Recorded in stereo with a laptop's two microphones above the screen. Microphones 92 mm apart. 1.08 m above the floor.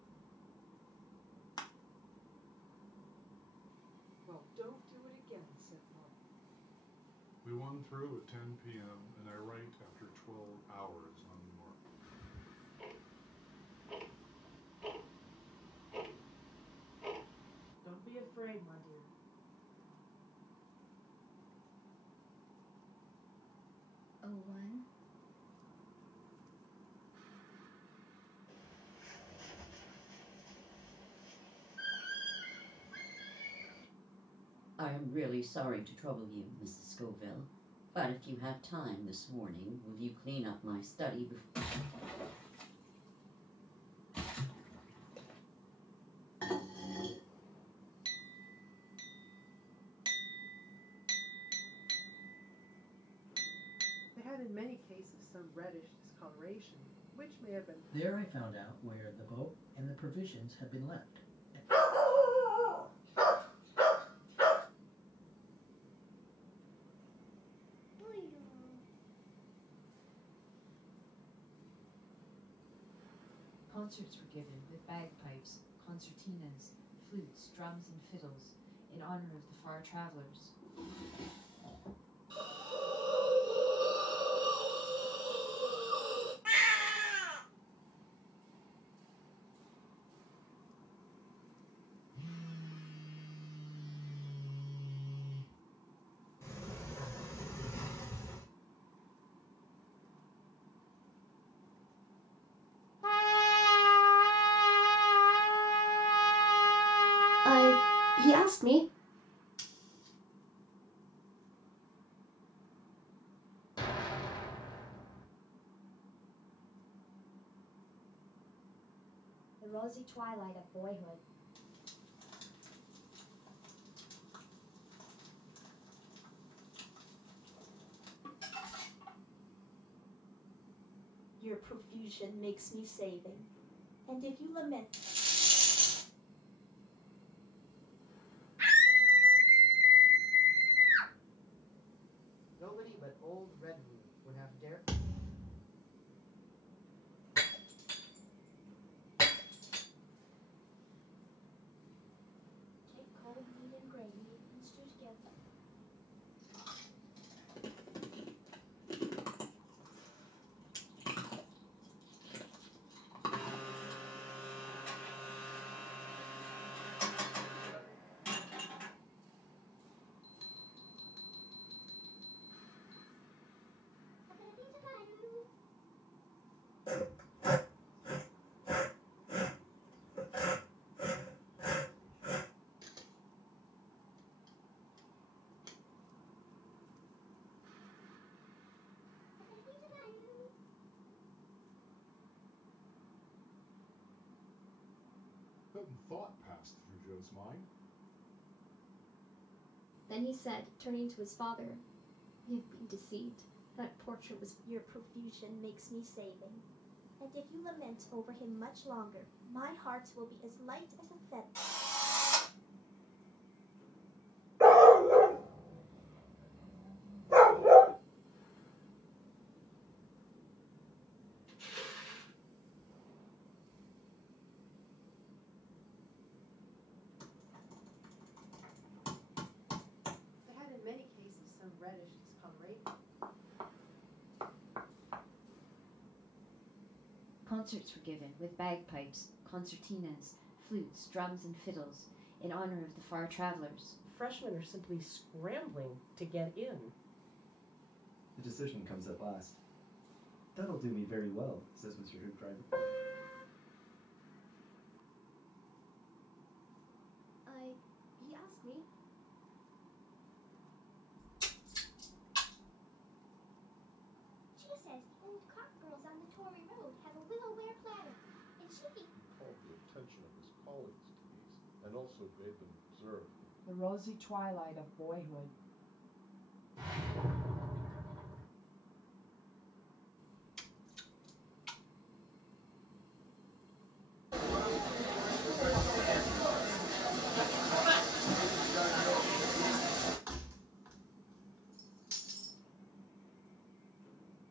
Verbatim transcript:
Well, don't do it again, said Mom. We won through at ten p m and I write after twelve hours unmarked. Don't be afraid, my dear. Oh, one. I am really sorry to trouble you, Missus Scoville, but if you have time this morning, will you clean up my study before... They had in many cases some reddish discoloration, which may have been... There I found out where the boat and the provisions had been left. Concerts were given with bagpipes, concertinas, flutes, drums and fiddles in honor of the far travellers. He asked me. The rosy twilight of boyhood. Your profusion makes me saving, and if you lament... Nobody but old Redwood would have dared... Take cold meat and gravy and stew together. Sudden thought passed through Joe's mind. Then he said, turning to his father, "You've been deceived. That portrait was..." Your profusion makes me saving, and if you lament over him much longer, my heart will be as light as a feather. In many cases, some reddish discoloration. Concerts were given with bagpipes, concertinas, flutes, drums, and fiddles in honor of the far travelers. Freshmen are simply scrambling to get in. The decision comes at last. That'll do me very well, says Mister Hoopdriver. I... he asked me. Says the old cart girls on the Tory Road have a willow-ware platter, and she thinks... He called the attention of his colleagues to these, and also bade them observe the rosy twilight of boyhood.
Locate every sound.
1.6 s crushing: 50° left (ahead or behind), 0.5 m
4.3 s a woman speaking: 65° right (ahead or behind), 0.8 m
7.4 s a man speaking: 10° left (ahead or behind), 0.7 m
11.8 s ticking: 5° right (ahead or behind), 0.7 m
17.8 s a woman speaking: 50° left (ahead or behind), 1.2 m
24.2 s a woman speaking: 15° left (ahead or behind), 0.6 m
28.5 s a bird: 30° left (ahead or behind), 1.1 m
34.8 s a woman speaking: 55° right (ahead or behind), 0.8 m
41.5 s a splash: 10° left (ahead or behind), 0.9 m
46.4 s dishes clattering: 20° left (ahead or behind), 0.7 m
48.0 s a clink: 60° right (ahead or behind), 0.5 m
54.2 s a woman speaking: 10° right (ahead or behind), 0.6 m
57.9 s a man speaking: 75° left (ahead or behind), 1.6 m
61.7 s a dog barking: 35° left (ahead or behind), 1.7 m
68.0 s a child speaking: 5° left (ahead or behind), 0.7 m
73.7 s a woman speaking: 70° left (ahead or behind), 1.5 m
80.6 s a drawer: 70° left (ahead or behind), 0.9 m
82.3 s a hiss: 50° right (ahead or behind), 0.8 m
86.5 s a baby crying: 10° right (ahead or behind), 0.6 m
92.1 s a phone buzzing: 45° left (ahead or behind), 1.0 m
96.4 s a sliding door: 30° left (ahead or behind), 0.7 m
103.0 s a trumpet: 45° left (ahead or behind), 0.5 m
107.5 s a woman speaking: 60° right (ahead or behind), 0.6 m
109.6 s scissors: 40° left (ahead or behind), 1.4 m
113.8 s an explosion: 50° left (ahead or behind), 0.8 m
119.6 s a woman speaking: 65° left (ahead or behind), 1.5 m
121.5 s frying: 80° left, 1.1 m
128.2 s crumpling: 70° left (ahead or behind), 1.1 m
131.4 s a woman speaking: 75° left (ahead or behind), 1.3 m
134.9 s a rattle: 70° right (ahead or behind), 0.5 m
138.6 s a scream: 25° right (ahead or behind), 0.9 m
142.6 s a man speaking: 50° left (ahead or behind), 1.3 m
144.9 s a thud: 30° right (ahead or behind), 0.6 m
147.4 s breaking glass: 35° left (ahead or behind), 1.8 m
152.9 s a woman speaking: 40° left (ahead or behind), 1.5 m
155.2 s a dropped coin: 50° left (ahead or behind), 1.7 m
157.6 s chewing: 45° left (ahead or behind), 0.6 m
163.3 s a blender: 15° left (ahead or behind), 0.9 m
170.2 s a bell: 25° right (ahead or behind), 1.2 m
174.3 s singing: 35° right (ahead or behind), 0.5 m
176.9 s sawing: 70° left (ahead or behind), 1.1 m
182.8 s a camera shutter: 50° right (ahead or behind), 0.7 m
189.4 s singing: 65° left (ahead or behind), 1.4 m
195.7 s a man speaking: 15° left (ahead or behind), 0.9 m
200.1 s a woman speaking: 35° left (ahead or behind), 0.9 m
204.7 s a woman speaking: 40° right (ahead or behind), 0.7 m
211.6 s a drill: 25° left (ahead or behind), 0.9 m
214.6 s a dog barking: 35° right (ahead or behind), 1.0 m
221.5 s crushing: 5° left (ahead or behind), 0.9 m
227.2 s typing on a keyboard: 75° left (ahead or behind), 1.5 m
230.5 s a woman speaking: 45° right (ahead or behind), 0.7 m
232.9 s knocking: 70° right (ahead or behind), 0.6 m
237.5 s a woman speaking: 20° right (ahead or behind), 0.5 m
244.0 s a woman speaking: 15° right (ahead or behind), 0.9 m
248.4 s a man speaking: 30° left (ahead or behind), 1.3 m
252.7 s a piano: 20° left (ahead or behind), 1.0 m
257.5 s a woman speaking: 15° right (ahead or behind), 0.7 m
261.2 s a splash: 50° left (ahead or behind), 1.2 m
264.6 s a woman speaking: 50° right (ahead or behind), 1.0 m
269.1 s a man speaking: 75° right (ahead or behind), 0.7 m
273.7 s a woman speaking: 70° left (ahead or behind), 1.6 m
276.8 s a whoosh: 45° right (ahead or behind), 0.7 m
280.3 s a splash: 5° left (ahead or behind), 0.5 m
284.3 s frying: 50° right (ahead or behind), 0.8 m
290.3 s keys jangling: 30° right (ahead or behind), 1.0 m